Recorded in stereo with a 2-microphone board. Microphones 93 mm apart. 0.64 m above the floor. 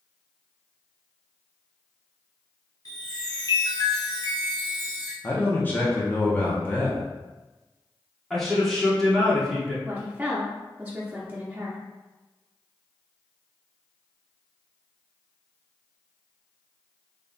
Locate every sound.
2.9 s a chime: 45° left (ahead or behind), 0.9 m
5.2 s a man speaking: 20° left (ahead or behind), 0.8 m
8.3 s a man speaking: 5° left (ahead or behind), 1.7 m
9.8 s a woman speaking: 15° right (ahead or behind), 0.7 m